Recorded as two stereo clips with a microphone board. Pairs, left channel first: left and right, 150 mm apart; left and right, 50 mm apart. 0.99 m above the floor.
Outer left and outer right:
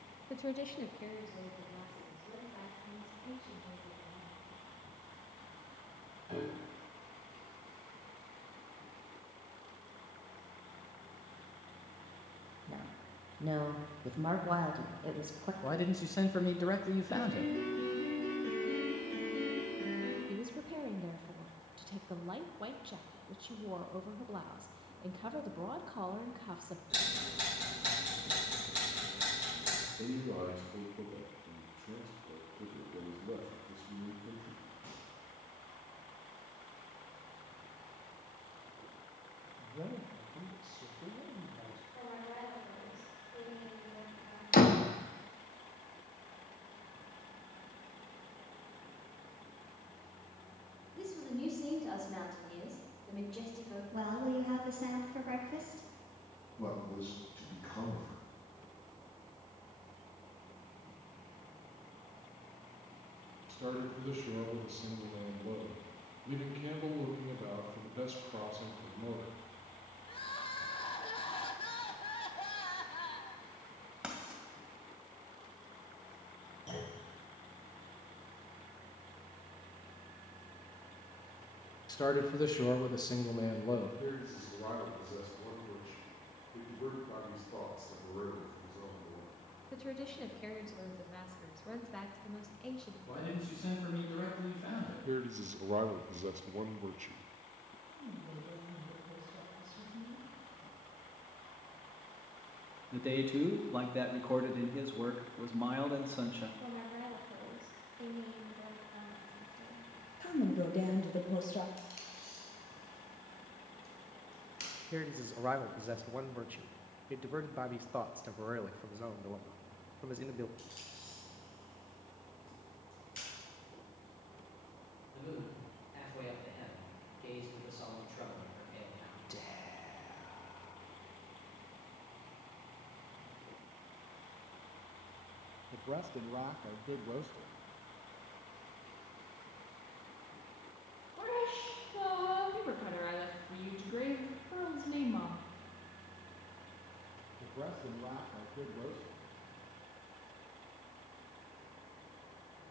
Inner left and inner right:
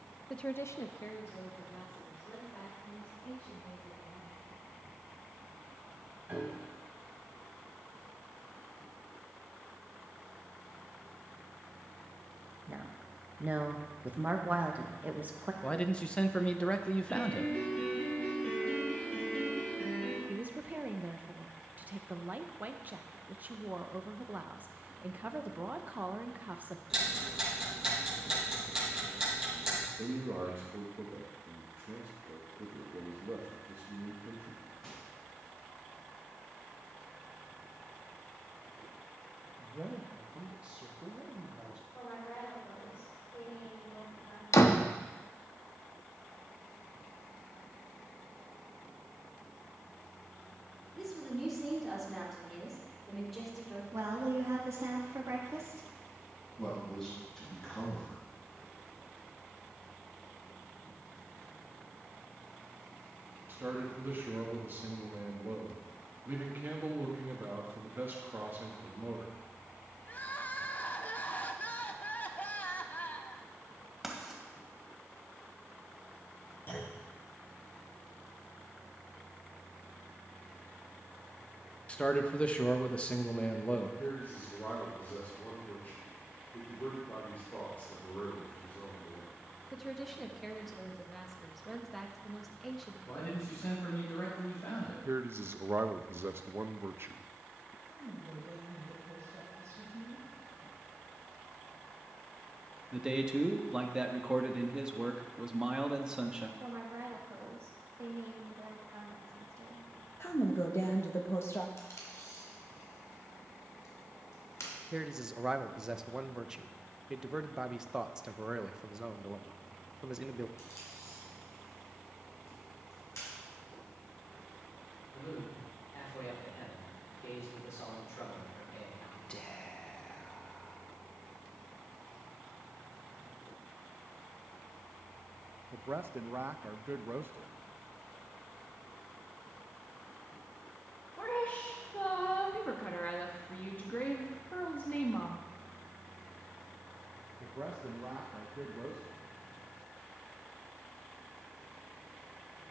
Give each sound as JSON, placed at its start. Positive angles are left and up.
{"t": 0.3, "sound": "a woman speaking", "side_deg": 10, "distance_m": 0.6}
{"t": 6.3, "sound": "a piano", "side_deg": -40, "distance_m": 4.5}
{"t": 12.7, "sound": "a woman speaking", "side_deg": -35, "distance_m": 1.1}
{"t": 15.6, "sound": "a man speaking", "side_deg": 25, "distance_m": 0.7}
{"t": 17.1, "sound": "a piano", "side_deg": 20, "distance_m": 4.0}
{"t": 20.3, "sound": "a woman speaking", "side_deg": -35, "distance_m": 0.7}
{"t": 26.9, "sound": "ticking", "side_deg": -10, "distance_m": 5.5}
{"t": 30.0, "sound": "a man speaking", "side_deg": -60, "distance_m": 1.5}
{"t": 34.8, "sound": "a microwave", "side_deg": 10, "distance_m": 5.0}
{"t": 39.6, "sound": "a man speaking", "side_deg": -25, "distance_m": 1.1}
{"t": 41.9, "sound": "a woman speaking", "side_deg": 55, "distance_m": 4.5}
{"t": 44.5, "sound": "a door slam", "side_deg": 70, "distance_m": 0.9}
{"t": 51.0, "sound": "a woman speaking", "side_deg": 0, "distance_m": 3.0}
{"t": 53.9, "sound": "a woman speaking", "side_deg": -70, "distance_m": 1.3}
{"t": 56.6, "sound": "a man speaking", "side_deg": 15, "distance_m": 5.5}
{"t": 63.5, "sound": "a man speaking", "side_deg": -45, "distance_m": 1.9}
{"t": 70.1, "sound": "crying", "side_deg": 35, "distance_m": 0.7}
{"t": 74.0, "sound": "writing", "side_deg": -5, "distance_m": 2.5}
{"t": 76.7, "sound": "a clunk", "side_deg": 50, "distance_m": 5.5}
{"t": 81.9, "sound": "a man speaking", "side_deg": 25, "distance_m": 1.0}
{"t": 84.0, "sound": "a man speaking", "side_deg": 45, "distance_m": 3.0}
{"t": 89.7, "sound": "a woman speaking", "side_deg": 5, "distance_m": 1.4}
{"t": 93.0, "sound": "a man speaking", "side_deg": 75, "distance_m": 5.0}
{"t": 95.0, "sound": "a man speaking", "side_deg": -50, "distance_m": 0.6}
{"t": 97.8, "sound": "a woman speaking", "side_deg": -85, "distance_m": 4.0}
{"t": 102.9, "sound": "a man speaking", "side_deg": -15, "distance_m": 1.1}
{"t": 106.6, "sound": "a woman speaking", "side_deg": -65, "distance_m": 2.0}
{"t": 110.2, "sound": "a woman speaking", "side_deg": 60, "distance_m": 1.3}
{"t": 111.8, "sound": "tape being pulled", "side_deg": 85, "distance_m": 2.5}
{"t": 114.9, "sound": "a man speaking", "side_deg": -10, "distance_m": 0.6}
{"t": 120.6, "sound": "tape being pulled", "side_deg": 75, "distance_m": 4.5}
{"t": 125.1, "sound": "a man speaking", "side_deg": 75, "distance_m": 4.0}
{"t": 129.3, "sound": "whispering", "side_deg": 20, "distance_m": 0.6}
{"t": 135.7, "sound": "a man speaking", "side_deg": -45, "distance_m": 0.5}
{"t": 141.2, "sound": "a woman speaking", "side_deg": 35, "distance_m": 1.0}
{"t": 147.4, "sound": "a man speaking", "side_deg": -35, "distance_m": 1.0}